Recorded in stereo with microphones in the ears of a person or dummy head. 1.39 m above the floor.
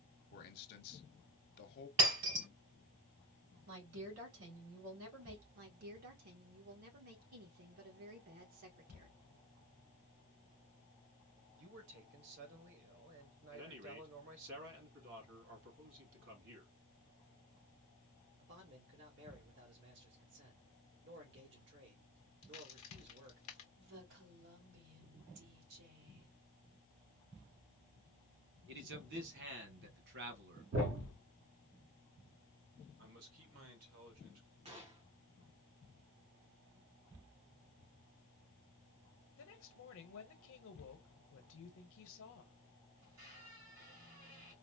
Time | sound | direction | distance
0.3 | a man speaking | 50° left (ahead or behind) | 1.0 m
2.0 | breaking glass | 65° right (ahead or behind) | 3 m
3.7 | a woman speaking | 85° right | 2.5 m
5.5 | a woman speaking | 50° right (ahead or behind) | 1.1 m
11.6 | a man speaking | 70° right (ahead or behind) | 1.3 m
13.5 | a man speaking | 80° right | 2.0 m
18.4 | a man speaking | 60° right (ahead or behind) | 1.4 m
22.4 | a crack | 35° left (ahead or behind) | 0.8 m
23.8 | a woman speaking | 70° right (ahead or behind) | 2.5 m
28.7 | a man speaking | 65° right (ahead or behind) | 1.5 m
30.7 | a thud | 45° right (ahead or behind) | 1.9 m
33.0 | a man speaking | 85° right | 1.8 m
34.6 | a gunshot | 30° right (ahead or behind) | 0.7 m
39.4 | a woman speaking | 65° left (ahead or behind) | 1.0 m
43.0 | a squeak | 60° right (ahead or behind) | 3 m